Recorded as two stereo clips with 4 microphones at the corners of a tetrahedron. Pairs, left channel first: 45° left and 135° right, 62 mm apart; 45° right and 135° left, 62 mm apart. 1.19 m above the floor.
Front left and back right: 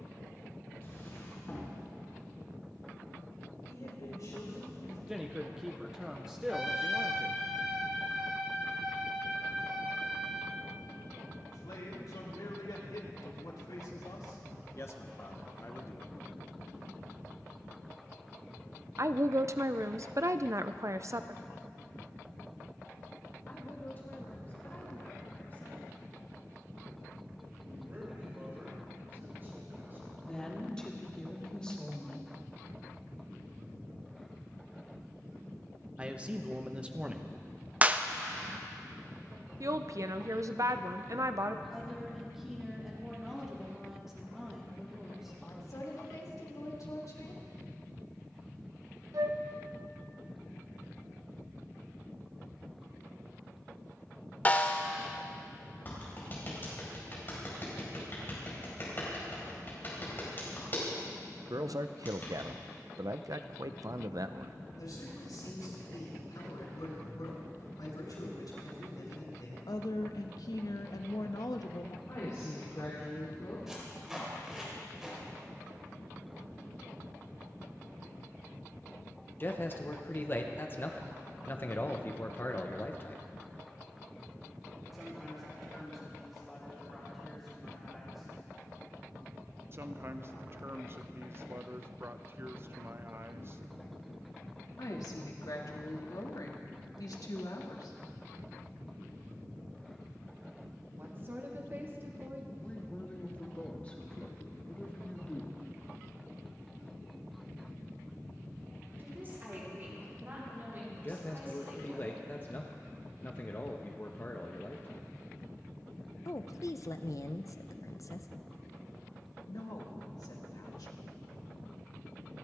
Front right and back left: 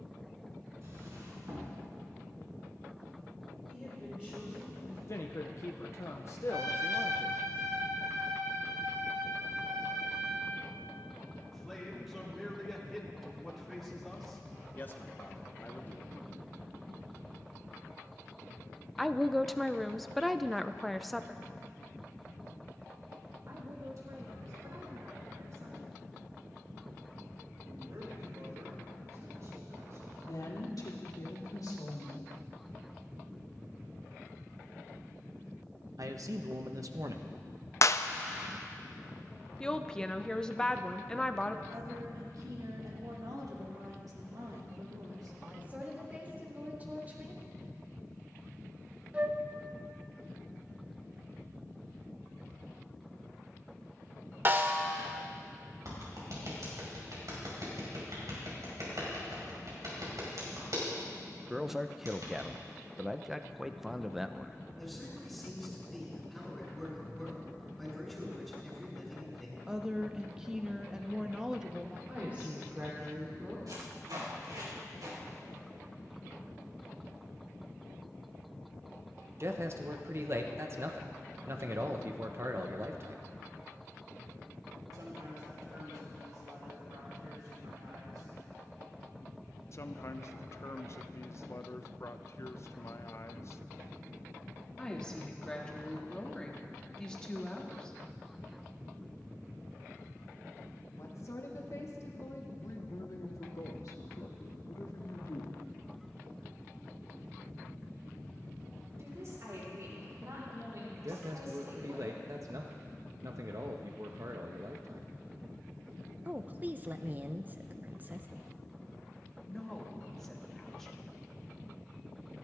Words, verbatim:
Jenny could keep her tongue still if she wanted to. Flames are merely a hint of what faces us. Yes, my father, I will do it. I will go to my rooms, but I do not require supper. I will go to my rooms, but I do not require supper. Early, mother, said the soldiers. Then, to forgive and console me. I have seen the woman this morning. The old piano here is a bad one, and I bought it. Other and keener and more knowledgeable minds than mine were yours. What sort of things did Lord George make? Girls are kittle cattle, but I've got quite fond of that one. There certainly seems to be power at work in the world, by virtue of which every living thing... Other and keener and more knowledgeable minds... I have seen the crack in your throat. Jeff has to work pretty late. That's nothing. Nothing at all if you've worked hard all your lifetime. Sometimes the terms of these letters brought tears to my eyes. Sometimes the terms of these letters brought tears to my eyes. I have seen it crack in your throat right here, these two hours. What sort of a face did Lord... Three worthy old adults instructed, whatever you do. To this I agree, not knowing Jeff has to work pretty late. That's nothing. Nothing at all if you've worked hard all your lifetime. Oh, please let me in, said the princess. No, said the palace.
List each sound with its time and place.
0.8 s a drawer: 95° left, 5 m
3.7 s a woman speaking: 60° left, 4.5 m
5.1 s a man speaking: 60° right, 0.8 m
6.5 s a trumpet: 145° left, 3 m
11.5 s a man speaking: 45° left, 3 m
14.8 s a man speaking: 5° left, 1.3 m
19.0 s a woman speaking: 135° right, 0.6 m
23.5 s a woman speaking: 105° left, 2 m
27.7 s a man speaking: 170° left, 6 m
30.3 s a woman speaking: 30° right, 2.5 m
36.0 s a man speaking: 155° left, 1.1 m
37.8 s a clap: 75° right, 0.5 m
39.6 s a woman speaking: 120° right, 0.7 m
41.7 s a woman speaking: 140° left, 2.5 m
45.4 s a woman speaking: 70° left, 3.5 m
49.1 s a flute: 160° right, 0.9 m
54.5 s a snare drum: 95° left, 1.1 m
55.9 s a clap: 100° left, 5 m
61.5 s a man speaking: 140° right, 0.7 m
64.8 s a man speaking: 45° left, 7.5 m
69.7 s a woman speaking: 55° left, 1.1 m
72.1 s a woman speaking: 75° left, 3.5 m
73.7 s tape being pulled: 145° left, 4.5 m
79.4 s a man speaking: 95° left, 1.2 m
84.9 s a man speaking: 140° left, 4 m
89.7 s a man speaking: 85° right, 0.8 m
94.8 s a woman speaking: 30° left, 2 m
100.9 s a woman speaking: 80° right, 1.3 m
102.5 s a man speaking: 25° right, 2.5 m
109.0 s a woman speaking: 170° left, 4.5 m
111.0 s a man speaking: 105° left, 0.9 m
116.2 s a woman speaking: 75° left, 0.8 m
119.5 s a woman speaking: 35° left, 2.0 m